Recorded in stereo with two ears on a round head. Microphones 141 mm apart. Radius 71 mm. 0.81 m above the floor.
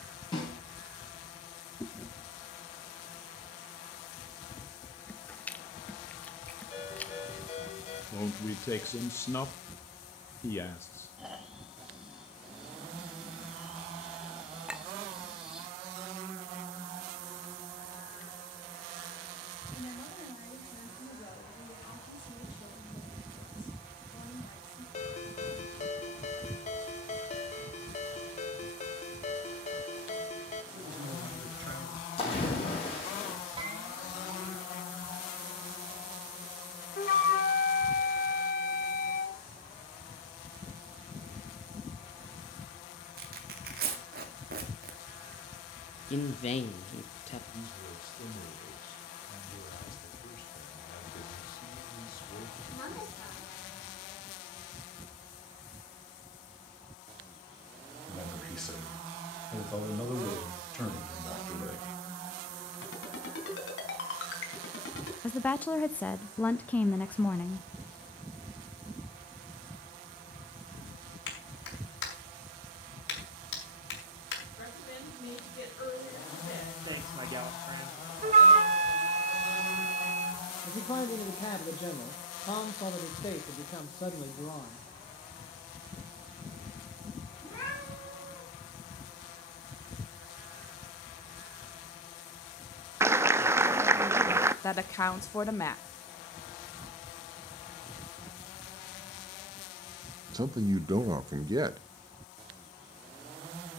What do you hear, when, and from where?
0.3 s a snare drum: 30° left (ahead or behind), 7 m
1.8 s chewing: 10° left (ahead or behind), 0.6 m
6.7 s a ringtone: 40° left (ahead or behind), 5 m
8.1 s a man speaking: 15° left (ahead or behind), 0.8 m
11.2 s snoring: 5° right (ahead or behind), 1.7 m
14.7 s a clink: 5° right (ahead or behind), 0.9 m
19.7 s a woman speaking: 30° left (ahead or behind), 4.5 m
24.9 s a ringtone: 45° left (ahead or behind), 1.2 m
30.7 s a man speaking: 85° right, 4.5 m
32.2 s a splash: 35° left (ahead or behind), 6 m
33.6 s a bell: 35° right (ahead or behind), 3.5 m
37.0 s a flute: 60° left (ahead or behind), 2.0 m
43.2 s tearing paper: 65° right (ahead or behind), 2 m
46.1 s a man speaking: 40° left (ahead or behind), 0.8 m
47.5 s a man speaking: 60° left (ahead or behind), 2.5 m
52.7 s a woman speaking: 30° left (ahead or behind), 6.5 m
58.1 s a man speaking: 5° left (ahead or behind), 4.5 m
62.8 s a ringtone: 85° left, 4 m
65.2 s a woman speaking: 10° left (ahead or behind), 0.6 m
71.3 s a clap: 85° left, 5.5 m
74.6 s a woman speaking: 75° left (ahead or behind), 5 m
76.8 s a man speaking: 25° right (ahead or behind), 1.5 m
78.2 s a flute: 45° right (ahead or behind), 1.0 m
80.6 s a man speaking: 25° left (ahead or behind), 1.1 m
87.4 s a cat meowing: 20° left (ahead or behind), 5 m
93.0 s a clap: 15° right (ahead or behind), 0.5 m
94.6 s a woman speaking: 20° left (ahead or behind), 0.5 m
96.7 s a whoosh: 25° right (ahead or behind), 1.1 m
100.3 s a man speaking: 25° right (ahead or behind), 0.6 m